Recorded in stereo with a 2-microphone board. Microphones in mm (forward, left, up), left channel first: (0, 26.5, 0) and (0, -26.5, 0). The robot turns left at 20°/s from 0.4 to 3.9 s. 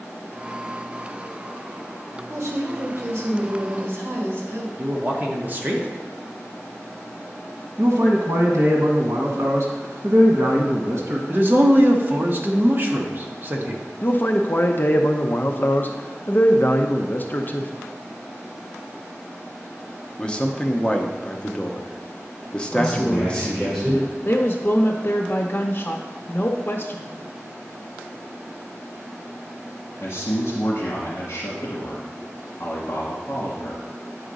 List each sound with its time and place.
2.3 s a woman speaking: 100° right, 2 m; by 4.7 s 130° right, 2 m
4.8 s a man speaking: 30° right (ahead or behind), 1.3 m
7.8 s a man speaking: 65° right (ahead or behind), 1.3 m
11.3 s a man speaking: 40° right (ahead or behind), 1.1 m
14.0 s a man speaking: 40° left (ahead or behind), 0.7 m
20.2 s a man speaking: 20° left (ahead or behind), 0.7 m
22.7 s a man speaking: 5° left (ahead or behind), 3.5 m
24.2 s a woman speaking: 40° left (ahead or behind), 0.6 m
30.0 s a man speaking: 65° left (ahead or behind), 1.7 m